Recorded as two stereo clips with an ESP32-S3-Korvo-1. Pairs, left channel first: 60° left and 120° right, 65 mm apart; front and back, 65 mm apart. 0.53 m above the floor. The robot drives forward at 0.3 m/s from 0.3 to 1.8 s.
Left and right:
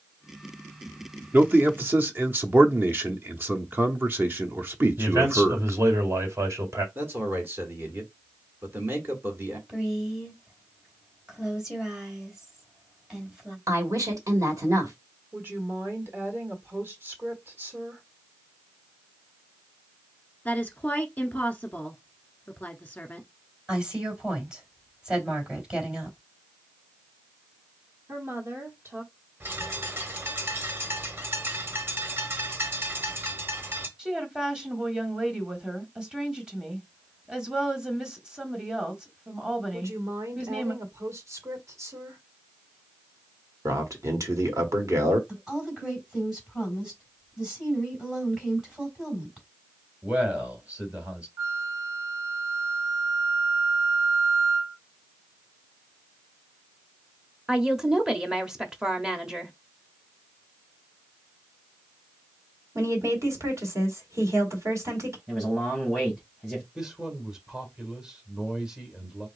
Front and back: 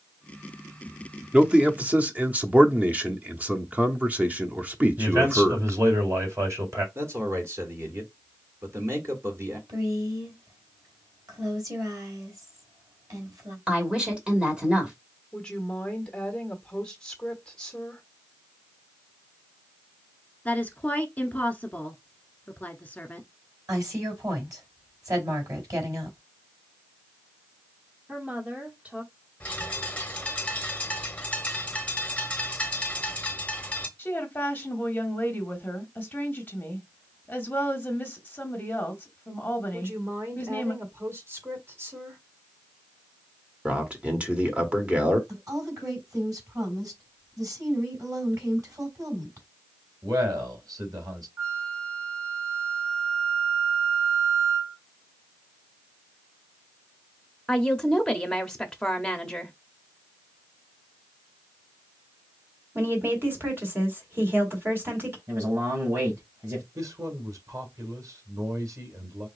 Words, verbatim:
Note the emphasis and subordination in some conversation or speech the you have heard. The events of his later life I shall pass. That's all right, said the idiot. But the makeup of the... Breathe. Close your eyes. And fly. I wish it, and that's enough. Would you mind adding a postscript, sir? That is quite impossible, replied the servant. I see your point, said Margaret, getting up. Her mother took... She had a fashionable young lady with her, a stranger to me, as well as a Miss somebody else from Albany. Would you mind adding name... a postscript, sir? Dropped into the upper gallery. Of all the great things promised, the scenery alone came to fulfillment. Well, said the husband. I yield to nobody in my respect for our manager. When he had made these purchases, he hailed the first empty... It was a long wait, as if... This one was populous, noisy, and...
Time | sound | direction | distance
1.3 | a man speaking | 120° right | 0.7 m
5.0 | a man speaking | 150° right | 1.9 m
7.0 | a man speaking | 160° right | 1.6 m
9.7 | a woman speaking | 160° left | 2.5 m
13.7 | a woman speaking | 105° right | 2 m
15.3 | a woman speaking | 75° right | 1.4 m
20.4 | a woman speaking | 25° left | 0.9 m
23.7 | a woman speaking | 165° left | 3 m
28.1 | a woman speaking | 115° right | 1.4 m
29.4 | a bird | 65° right | 0.9 m
34.0 | a woman speaking | 45° right | 1.4 m
39.7 | a woman speaking | 140° right | 1.8 m
43.6 | a man speaking | 115° right | 1.5 m
45.3 | a woman speaking | 160° left | 3 m
50.0 | a man speaking | 170° left | 3 m
51.4 | a flute | 140° right | 1.5 m
57.5 | a woman speaking | 60° right | 0.8 m
62.8 | a woman speaking | 135° right | 2 m
65.3 | a man speaking | 150° left | 2.5 m
66.8 | a man speaking | 160° left | 1.8 m